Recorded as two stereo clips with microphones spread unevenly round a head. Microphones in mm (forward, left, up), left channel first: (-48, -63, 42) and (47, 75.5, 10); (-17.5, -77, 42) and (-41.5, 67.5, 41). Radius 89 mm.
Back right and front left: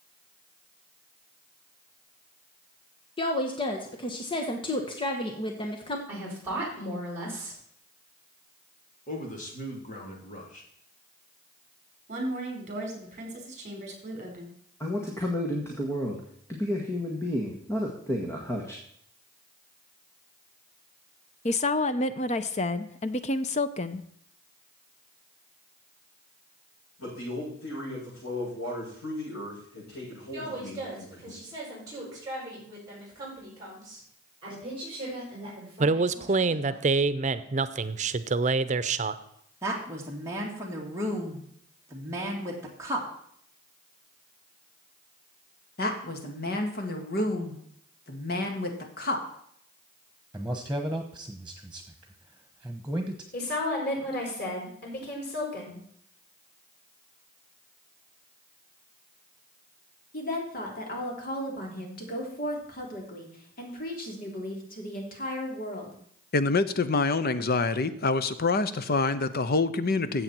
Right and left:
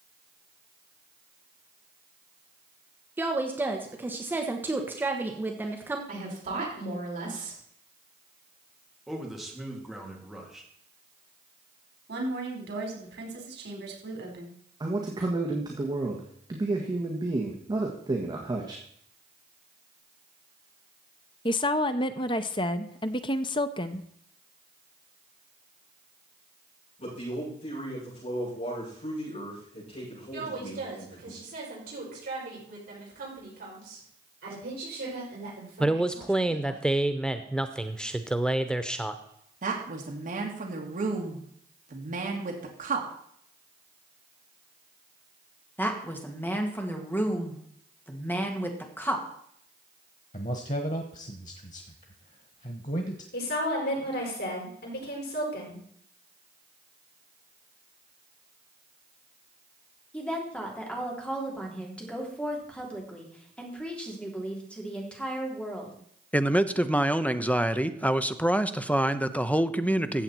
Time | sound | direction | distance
3.2 | a woman speaking | 175° left | 1.3 m
6.1 | a woman speaking | 135° left | 8 m
9.1 | a man speaking | 170° right | 3.5 m
12.1 | a woman speaking | 105° left | 4.5 m
14.8 | a man speaking | 165° left | 1.8 m
21.4 | a woman speaking | 125° right | 0.6 m
27.0 | a man speaking | 125° right | 7.5 m
30.3 | a woman speaking | 130° left | 7.5 m
34.4 | a woman speaking | 120° left | 5 m
35.8 | a man speaking | 5° left | 0.6 m
39.6 | a woman speaking | 130° left | 2 m
45.8 | a woman speaking | 160° right | 2.5 m
50.3 | a man speaking | 35° right | 1.0 m
53.3 | a woman speaking | 90° right | 5.5 m
60.1 | a woman speaking | 165° right | 3.5 m
66.3 | a man speaking | 160° right | 0.8 m